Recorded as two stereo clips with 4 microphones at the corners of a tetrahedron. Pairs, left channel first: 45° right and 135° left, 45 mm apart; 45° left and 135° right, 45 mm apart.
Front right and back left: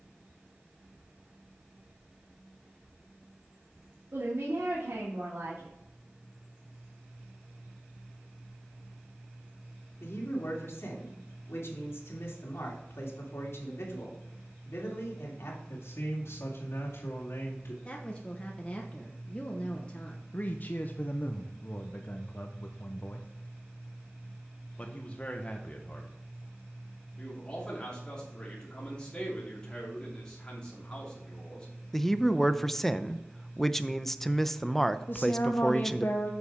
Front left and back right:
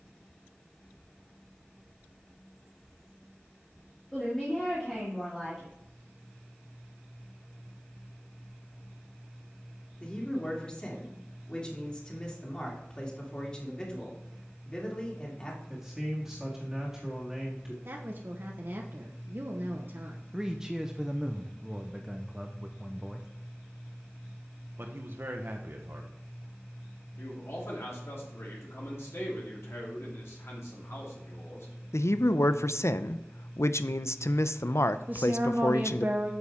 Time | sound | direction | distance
4.1 | a woman speaking | 135° left | 2.5 m
10.0 | a man speaking | 20° right | 2.5 m
15.7 | a man speaking | 50° right | 1.9 m
17.9 | a woman speaking | 105° right | 1.0 m
20.3 | a man speaking | 60° right | 0.7 m
24.8 | a man speaking | 105° right | 0.9 m
27.2 | a man speaking | 25° left | 3 m
31.9 | a man speaking | 40° left | 0.5 m
35.1 | a woman speaking | 85° right | 1.7 m